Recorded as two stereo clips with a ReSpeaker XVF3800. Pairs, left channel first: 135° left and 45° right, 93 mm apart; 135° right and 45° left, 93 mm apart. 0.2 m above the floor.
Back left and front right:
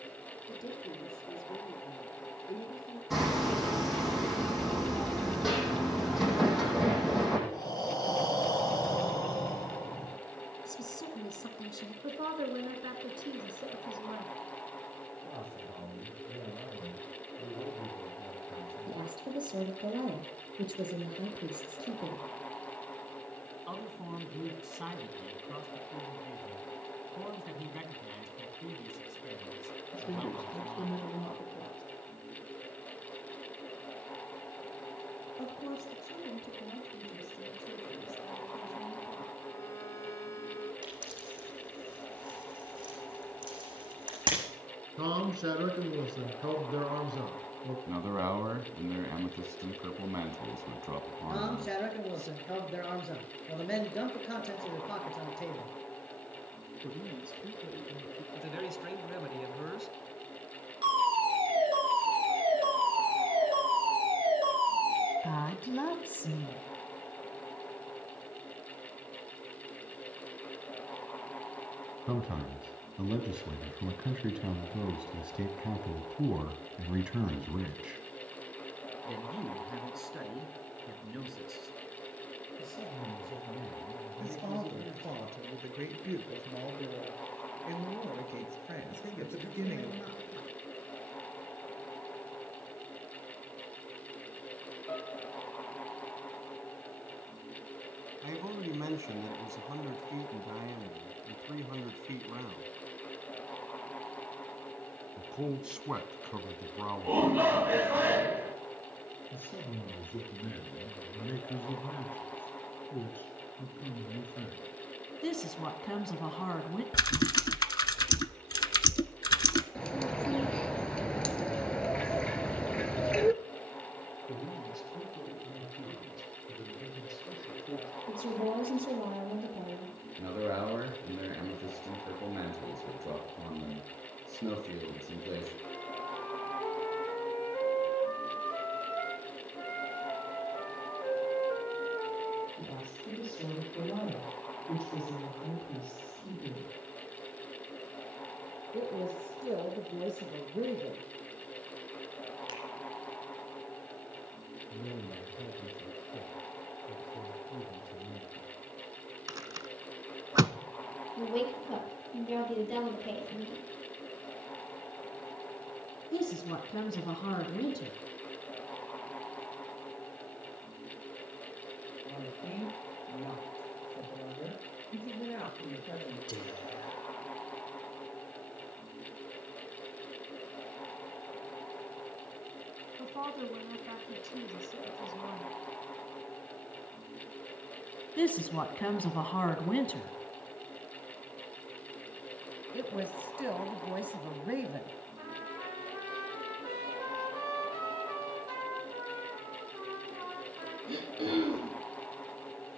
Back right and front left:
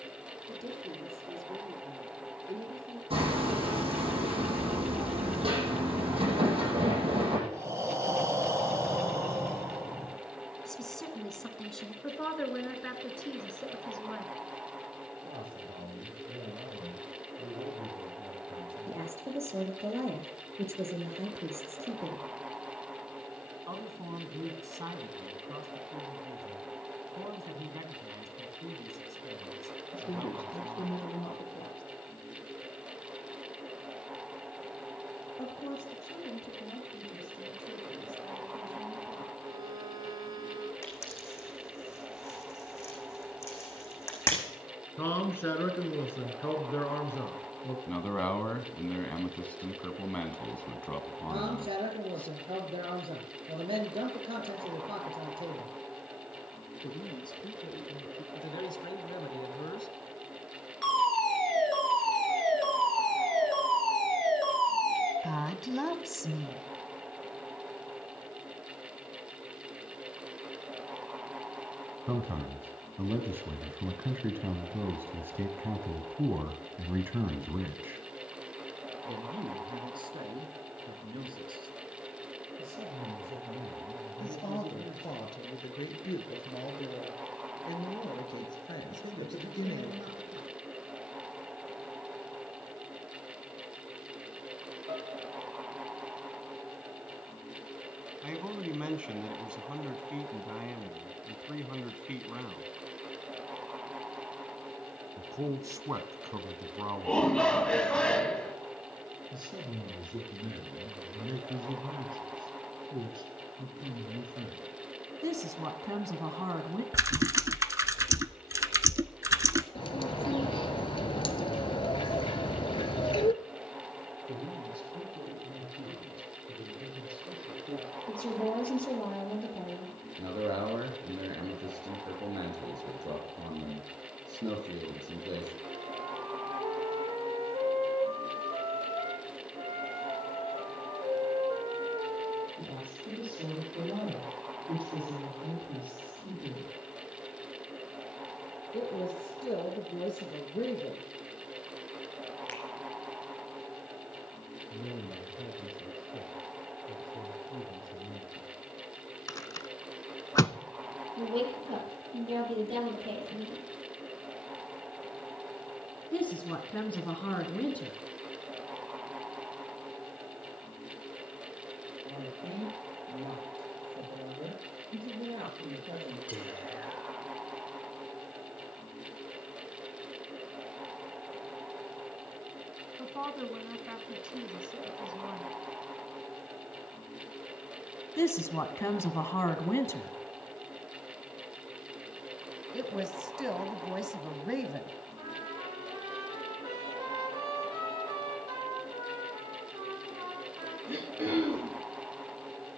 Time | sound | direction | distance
0.5 | a woman speaking | 95° left | 3 m
3.1 | hammering | 45° left | 9 m
7.5 | breathing | 95° left | 2.5 m
10.7 | a woman speaking | 140° left | 2.0 m
12.0 | a woman speaking | 55° right | 2.5 m
15.2 | a man speaking | 25° left | 7 m
18.9 | a woman speaking | 15° right | 3 m
23.7 | a man speaking | 35° left | 2 m
29.9 | a woman speaking | 150° right | 3.5 m
35.4 | a woman speaking | 175° left | 4 m
39.4 | a violin | 80° left | 0.9 m
40.8 | a pop | 75° right | 7.5 m
45.0 | a man speaking | 75° right | 2.5 m
47.9 | a man speaking | 70° right | 1.5 m
51.3 | a man speaking | 55° left | 3.5 m
56.8 | a man speaking | 120° right | 2.5 m
58.3 | a man speaking | 130° right | 2 m
60.8 | a fire alarm | 50° right | 5 m
65.2 | a woman speaking | 130° left | 1.2 m
72.1 | a man speaking | 20° left | 1.3 m
79.0 | a man speaking | 40° left | 2.5 m
82.6 | a man speaking | 45° left | 3.5 m
84.2 | a woman speaking | 105° right | 2.5 m
88.9 | a woman speaking | 75° left | 3 m
94.9 | a piano | 55° left | 3 m
98.2 | a man speaking | 25° right | 1.2 m
105.2 | a man speaking | 30° left | 1.2 m
107.0 | a shout | 70° right | 1.3 m
109.3 | a man speaking | 70° left | 2.5 m
115.2 | a woman speaking | 55° left | 1.4 m
116.9 | typing on a keyboard | 100° left | 0.5 m
119.8 | a bird | 145° right | 0.8 m
124.3 | a man speaking | 40° left | 6.5 m
128.1 | a woman speaking | 60° right | 4.5 m
130.2 | a man speaking | 5° left | 4 m
135.6 | a flute | 60° left | 5 m
142.6 | a woman speaking | 60° left | 6 m
148.7 | a woman speaking | 100° right | 4 m
152.5 | a finger snap | 65° right | 3 m
154.7 | a man speaking | 160° right | 2.5 m
159.3 | a rattle | 90° right | 0.6 m
161.2 | a woman speaking | 55° left | 6 m
166.1 | a woman speaking | 155° left | 2.5 m
172.1 | a woman speaking | 65° left | 4.5 m
176.3 | whispering | 115° left | 3 m
183.0 | a woman speaking | 30° right | 1.3 m
188.2 | a woman speaking | 165° right | 1.5 m
192.7 | a woman speaking | 20° right | 1.1 m
195.2 | a trumpet | 5° left | 8.5 m
200.9 | throat clearing | 20° right | 7 m